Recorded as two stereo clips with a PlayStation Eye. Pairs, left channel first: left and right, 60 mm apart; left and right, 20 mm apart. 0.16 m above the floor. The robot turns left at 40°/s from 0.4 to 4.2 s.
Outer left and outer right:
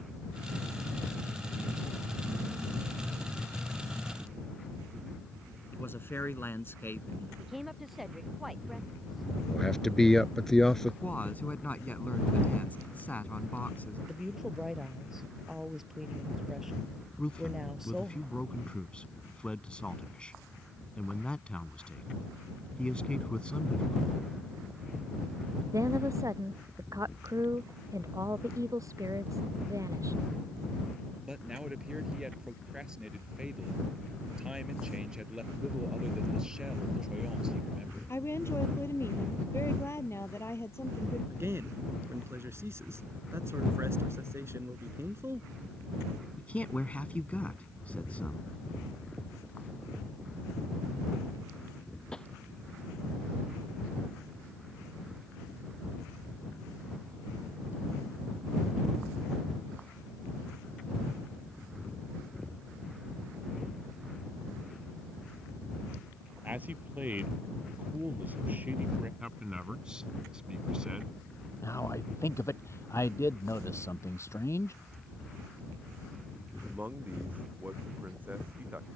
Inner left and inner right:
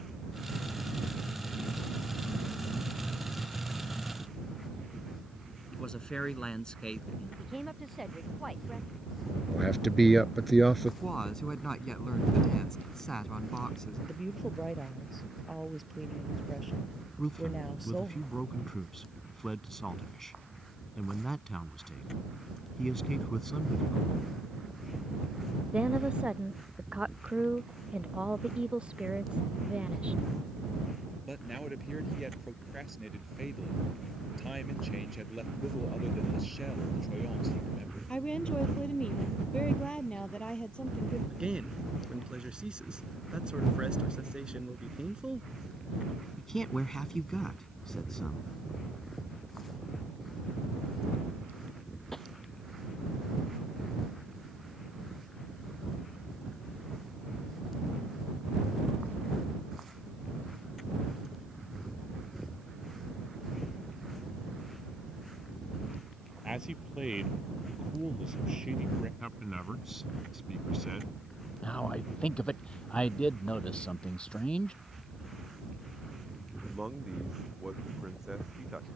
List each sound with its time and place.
5.7 s a man speaking: 40° left (ahead or behind)
7.4 s a woman speaking: centre (ahead or behind)
9.5 s a man speaking: 5° left (ahead or behind)
11.0 s a woman speaking: 30° left (ahead or behind)
14.1 s a woman speaking: 5° right (ahead or behind)
17.2 s a man speaking: 20° left (ahead or behind)
25.7 s a woman speaking: 65° right (ahead or behind)
31.3 s a man speaking: 10° right (ahead or behind)
38.1 s a woman speaking: 50° left (ahead or behind)
41.3 s a man speaking: 50° right (ahead or behind)
46.4 s a man speaking: 25° left (ahead or behind)
52.1 s tapping: 15° left (ahead or behind)
66.4 s a man speaking: 30° right (ahead or behind)
69.2 s a man speaking: 15° right (ahead or behind)
71.6 s a man speaking: 55° left (ahead or behind)
76.7 s a man speaking: 30° right (ahead or behind)